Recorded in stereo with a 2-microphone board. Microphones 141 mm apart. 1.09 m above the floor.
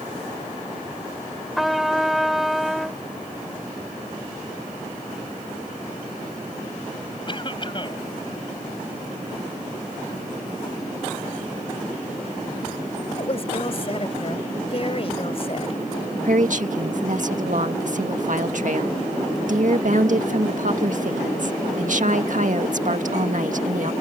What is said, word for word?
Prairie chickens nestled along the single-file trail. Deer bounded from the poplar thickets, and shy coyotes barked all night in the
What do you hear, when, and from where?
1.6 s a trumpet: centre (ahead or behind)
7.3 s a cough: 35° left (ahead or behind)
13.2 s a woman speaking: 40° left (ahead or behind)
16.2 s a woman speaking: 65° right (ahead or behind)